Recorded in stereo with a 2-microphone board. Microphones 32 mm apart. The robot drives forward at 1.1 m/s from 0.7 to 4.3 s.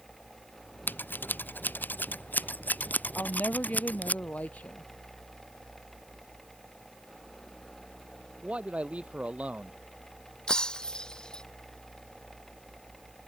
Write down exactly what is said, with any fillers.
I'll never get another like him. Why did I leave her alone?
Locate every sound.
0.9 s scissors: 75° left (ahead or behind); by 4.2 s 50° left (ahead or behind)
3.1 s a woman speaking: 60° left (ahead or behind); by 4.9 s 50° left (ahead or behind)
8.4 s a man speaking: 35° right (ahead or behind)
10.5 s breaking glass: 25° left (ahead or behind)